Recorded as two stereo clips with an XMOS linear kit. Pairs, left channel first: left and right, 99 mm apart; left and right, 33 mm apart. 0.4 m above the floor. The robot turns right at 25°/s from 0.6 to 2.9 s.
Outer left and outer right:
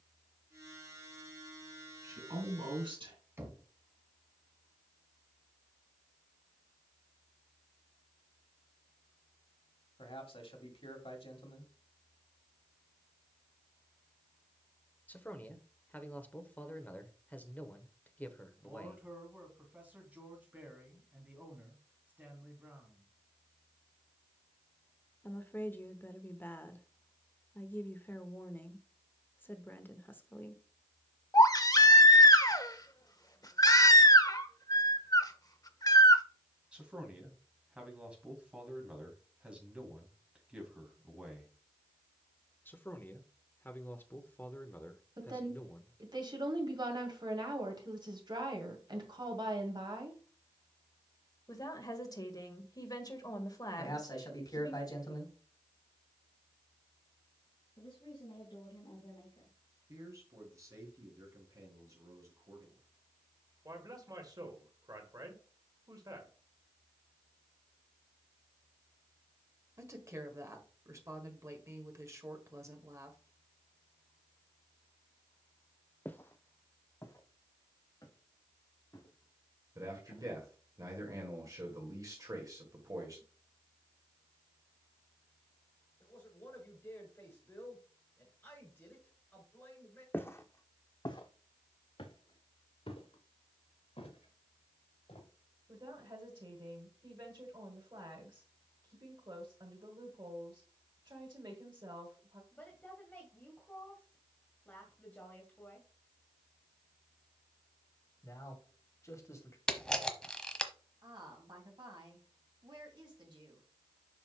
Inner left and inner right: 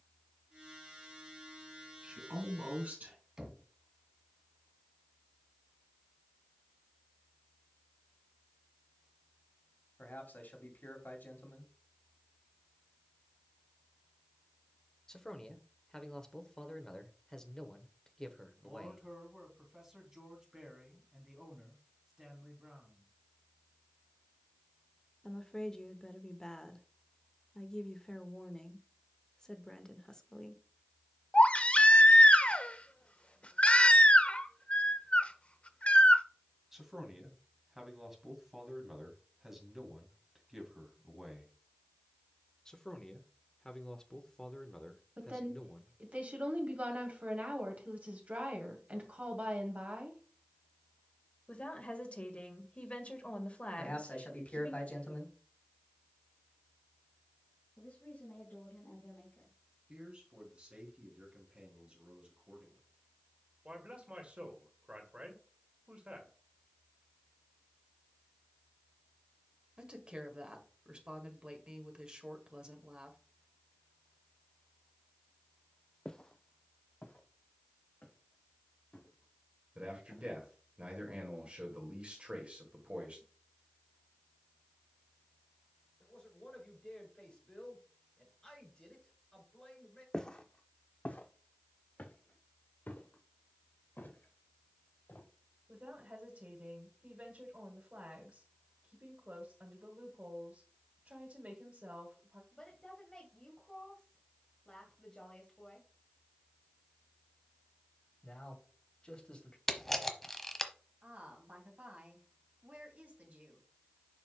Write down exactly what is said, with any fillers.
She almost. Perhaps I shall be purified, gentlemen. Sophronia, having lost both father and mother, has no one to give her away. Aboard her were Professor George Barry and the owner, Stanley Brown. I'm afraid you had better be bad. I give you fair warning, said Brandon huskily. Sophronia, having lost both father and mother, has no one to give her away. Sophronia, having lost both father and mother, but has then, no one. If they should only be gone out for an hour till it is drier, and call by and by? Without hesitating, he ventured on the flags. Perhaps I shall be purified, gentlemen. For this reason I adored him as their maker. Fears for the safety of their companions arose accordingly. Why, bless my soul, cried Fred. Who's that? I took care of that, responded Blakeney with his short, pleasant laugh. But after death, neither animal showed the least trace of the poison. There wasn't one of you dared face Bill, and I did it, a blamed man. Without hesitating, he ventured on the flags, keeping close under the loopholes, trying to make himself... But it doesn't make you cross, laughed the jolliest boy. Now, just as the... Ah, by the by, where is the Jew?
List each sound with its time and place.
2.0 s a woman speaking: 35° right (ahead or behind), 3.5 m; by 3.2 s 60° right (ahead or behind), 3.5 m
3.4 s knocking: 25° right (ahead or behind), 2.0 m
10.0 s a man speaking: 65° left (ahead or behind), 2 m
15.1 s a man speaking: 15° left (ahead or behind), 1.0 m
18.6 s a man speaking: 20° right (ahead or behind), 3 m
25.2 s a woman speaking: 20° left (ahead or behind), 0.9 m
31.3 s a baby crying: 35° left (ahead or behind), 0.8 m
36.7 s a man speaking: 10° right (ahead or behind), 2.5 m
42.6 s a man speaking: 20° left (ahead or behind), 0.8 m
45.2 s a woman speaking: 50° right (ahead or behind), 2 m
51.5 s a woman speaking: 40° left (ahead or behind), 1.7 m
53.8 s a man speaking: 40° left (ahead or behind), 3.5 m
57.8 s a woman speaking: 45° left (ahead or behind), 3.5 m
59.9 s a man speaking: 35° right (ahead or behind), 3.5 m
63.6 s a man speaking: 40° right (ahead or behind), 1.8 m
69.8 s a woman speaking: 30° right (ahead or behind), 1.7 m
76.0 s footsteps: 15° left (ahead or behind), 0.7 m; by 80.3 s 35° left (ahead or behind), 5 m
79.8 s a man speaking: 35° right (ahead or behind), 1.9 m
86.0 s a man speaking: 20° left (ahead or behind), 5 m
90.1 s footsteps: 20° left (ahead or behind), 0.9 m; by 95.3 s 85° left, 3 m
95.7 s a woman speaking: 45° right (ahead or behind), 1.9 m
102.5 s a woman speaking: 15° left (ahead or behind), 1.7 m
108.2 s a man speaking: 30° left (ahead or behind), 2.5 m
109.7 s a camera shutter: 5° left (ahead or behind), 1.0 m
111.0 s a woman speaking: 50° right (ahead or behind), 3 m